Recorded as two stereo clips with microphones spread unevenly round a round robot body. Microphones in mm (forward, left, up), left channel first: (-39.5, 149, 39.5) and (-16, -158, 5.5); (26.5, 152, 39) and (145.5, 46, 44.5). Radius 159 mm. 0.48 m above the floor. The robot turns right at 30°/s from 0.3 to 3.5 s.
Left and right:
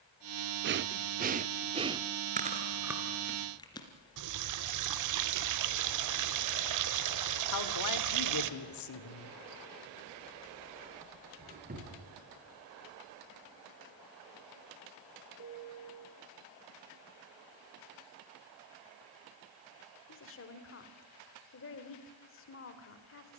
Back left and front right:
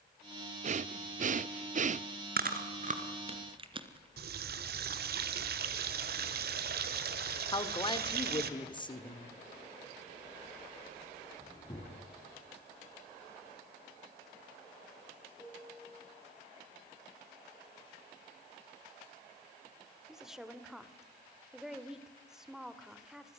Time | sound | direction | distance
0.6 | breathing | 60° right | 0.5 m
2.4 | chewing | 20° right | 2 m
4.2 | a running tap | 65° right | 1.4 m
7.5 | a woman speaking | 90° left | 1.9 m
11.4 | a squeak | 150° right | 4 m
15.4 | a piano | 140° right | 3 m
20.1 | a woman speaking | 45° left | 2 m